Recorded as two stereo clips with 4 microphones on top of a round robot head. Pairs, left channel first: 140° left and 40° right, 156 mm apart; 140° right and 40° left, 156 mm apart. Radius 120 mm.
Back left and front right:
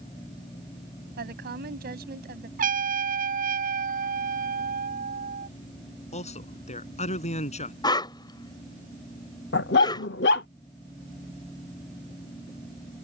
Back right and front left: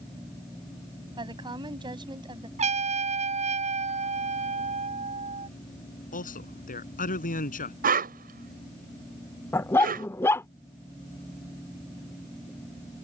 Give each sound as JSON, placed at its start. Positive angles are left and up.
{"t": 1.2, "sound": "a woman speaking", "azimuth_deg": -20}
{"t": 2.6, "sound": "a trumpet", "azimuth_deg": -5}
{"t": 6.1, "sound": "a man speaking", "azimuth_deg": -175}
{"t": 7.8, "sound": "a whoosh", "azimuth_deg": 75}
{"t": 9.5, "sound": "a dog barking", "azimuth_deg": 145}